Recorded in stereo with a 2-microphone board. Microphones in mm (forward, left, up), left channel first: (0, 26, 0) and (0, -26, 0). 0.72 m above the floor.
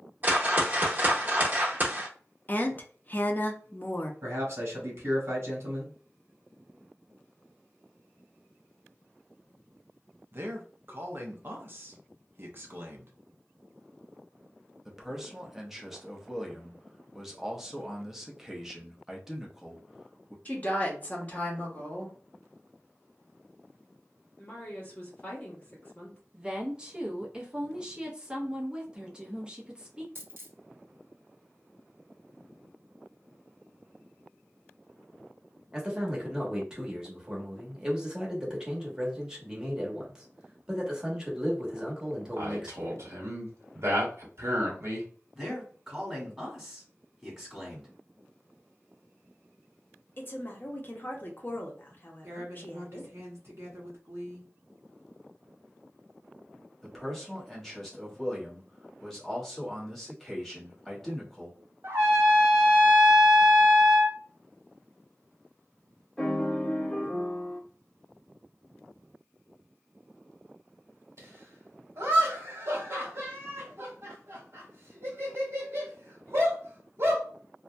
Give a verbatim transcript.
Aunt Hannah More. Perhaps I shall be purified, gentlemen. They're calling us, he exclaimed. The personal interest of William was also on this occasion identical. She died some time ago. Marius was fighting six months. Then, too, if only she had someone with her to whom she could speak. As the family could not wait two years before moving, it was decided that the change of residence should be made at once, but that the son should live with his uncle until the next year. I told him that, apparently. They're calling us, he exclaimed. It's a matter we can hardly quarrel about, however. Garabin rubbed his hands together with glee. The personal interest of William was also on this occasion identical.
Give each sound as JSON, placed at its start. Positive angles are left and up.
{"t": 0.2, "sound": "a whoosh", "side_deg": -35, "distance_m": 0.8}
{"t": 2.5, "sound": "a woman speaking", "side_deg": 35, "distance_m": 0.5}
{"t": 4.2, "sound": "a man speaking", "side_deg": -55, "distance_m": 1.4}
{"t": 10.3, "sound": "a man speaking", "side_deg": -45, "distance_m": 0.6}
{"t": 14.8, "sound": "a man speaking", "side_deg": -5, "distance_m": 0.7}
{"t": 20.4, "sound": "a woman speaking", "side_deg": 30, "distance_m": 1.1}
{"t": 24.4, "sound": "a woman speaking", "side_deg": 30, "distance_m": 0.9}
{"t": 26.3, "sound": "a woman speaking", "side_deg": -15, "distance_m": 0.7}
{"t": 30.1, "sound": "a dropped coin", "side_deg": -50, "distance_m": 1.1}
{"t": 35.7, "sound": "a man speaking", "side_deg": -10, "distance_m": 1.0}
{"t": 42.4, "sound": "a man speaking", "side_deg": -65, "distance_m": 1.3}
{"t": 45.3, "sound": "a man speaking", "side_deg": -5, "distance_m": 1.6}
{"t": 50.2, "sound": "a woman speaking", "side_deg": 40, "distance_m": 0.7}
{"t": 52.2, "sound": "a woman speaking", "side_deg": -60, "distance_m": 0.9}
{"t": 56.8, "sound": "a man speaking", "side_deg": 5, "distance_m": 1.4}
{"t": 61.8, "sound": "a trumpet", "side_deg": -55, "distance_m": 1.0}
{"t": 66.2, "sound": "a piano", "side_deg": 10, "distance_m": 0.8}
{"t": 71.2, "sound": "laughter", "side_deg": -60, "distance_m": 1.3}